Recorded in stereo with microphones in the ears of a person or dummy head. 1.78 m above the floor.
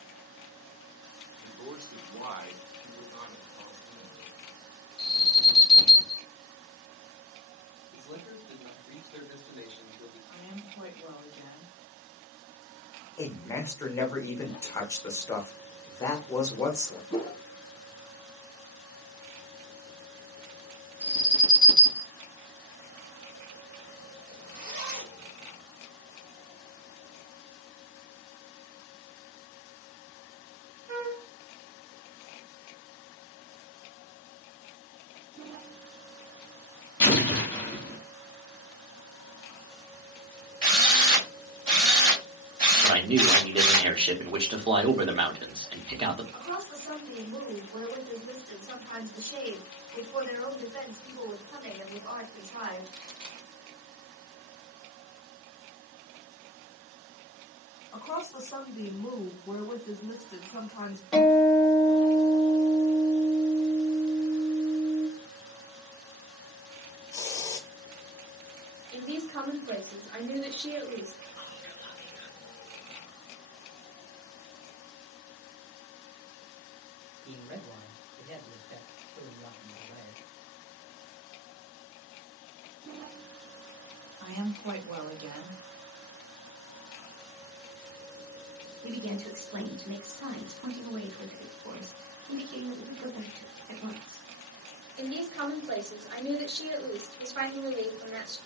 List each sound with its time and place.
1.4 s a man speaking: 30° right (ahead or behind), 0.8 m; by 4.2 s 25° right (ahead or behind), 1.5 m
5.0 s an alarm: 35° right (ahead or behind), 1.3 m
7.9 s a man speaking: 35° right (ahead or behind), 1.3 m
10.3 s a woman speaking: 80° right, 1.0 m
13.2 s a man speaking: 20° left (ahead or behind), 0.5 m
17.1 s a whoosh: 25° left (ahead or behind), 0.7 m
21.0 s an alarm: 60° right (ahead or behind), 1.2 m
24.3 s a zipper: 60° right (ahead or behind), 1.7 m
30.9 s a flute: 80° right, 1.0 m
37.0 s an explosion: 10° left (ahead or behind), 1.3 m
40.6 s a drill: 40° right (ahead or behind), 1.6 m
42.8 s a man speaking: 25° right (ahead or behind), 0.5 m
46.3 s a woman speaking: 55° right (ahead or behind), 1.7 m
52.9 s a pop: 50° right (ahead or behind), 0.8 m
57.9 s a woman speaking: 15° left (ahead or behind), 1.0 m
61.1 s a guitar: 5° left (ahead or behind), 1.6 m
67.1 s a hiss: 20° left (ahead or behind), 0.6 m
68.9 s a woman speaking: 55° right (ahead or behind), 1.4 m
71.4 s whispering: 60° right (ahead or behind), 1.8 m
77.2 s a man speaking: 65° right (ahead or behind), 1.5 m
84.2 s a woman speaking: 75° right (ahead or behind), 0.8 m
88.8 s a woman speaking: 65° right (ahead or behind), 1.2 m
95.0 s a woman speaking: 55° right (ahead or behind), 1.5 m